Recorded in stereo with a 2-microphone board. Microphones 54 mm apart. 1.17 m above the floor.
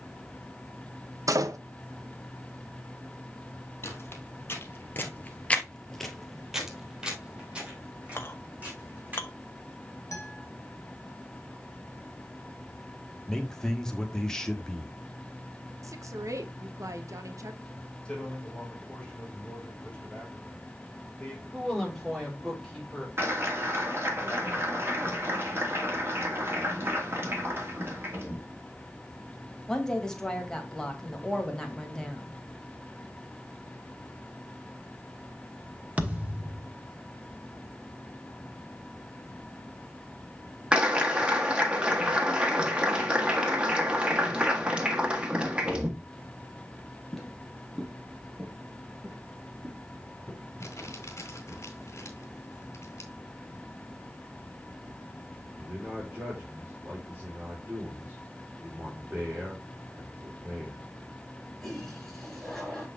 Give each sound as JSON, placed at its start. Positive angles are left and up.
{"t": 1.3, "sound": "a door slam", "side_deg": -85, "distance_m": 0.7}
{"t": 3.8, "sound": "footsteps", "side_deg": 45, "distance_m": 2.5}
{"t": 8.2, "sound": "a clink", "side_deg": 45, "distance_m": 0.9}
{"t": 10.1, "sound": "a guitar", "side_deg": 75, "distance_m": 2.0}
{"t": 13.3, "sound": "a man speaking", "side_deg": 10, "distance_m": 1.3}
{"t": 15.8, "sound": "a woman speaking", "side_deg": -75, "distance_m": 0.8}
{"t": 18.1, "sound": "a man speaking", "side_deg": 20, "distance_m": 3.0}
{"t": 21.5, "sound": "a woman speaking", "side_deg": 0, "distance_m": 4.0}
{"t": 23.2, "sound": "a clap", "side_deg": -45, "distance_m": 2.0}
{"t": 29.7, "sound": "a woman speaking", "side_deg": 10, "distance_m": 1.6}
{"t": 36.0, "sound": "a thud", "side_deg": -25, "distance_m": 1.3}
{"t": 40.7, "sound": "a clap", "side_deg": -20, "distance_m": 1.4}
{"t": 47.1, "sound": "footsteps", "side_deg": 5, "distance_m": 1.9}
{"t": 50.6, "sound": "crumpling", "side_deg": 60, "distance_m": 2.5}
{"t": 55.6, "sound": "a man speaking", "side_deg": -35, "distance_m": 3.5}
{"t": 61.6, "sound": "a toilet flushing", "side_deg": 0, "distance_m": 5.5}